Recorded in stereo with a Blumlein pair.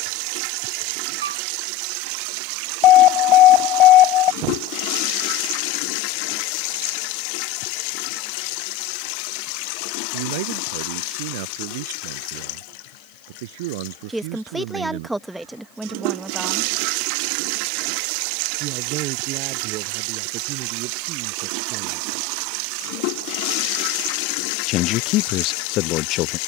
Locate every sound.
1.2 s a piano: 70° right
2.8 s an alarm: 35° left
4.4 s a thud: 40° right
10.1 s a man speaking: 50° right
14.1 s a woman speaking: 5° right
18.6 s a man speaking: 40° right
24.7 s a man speaking: 35° left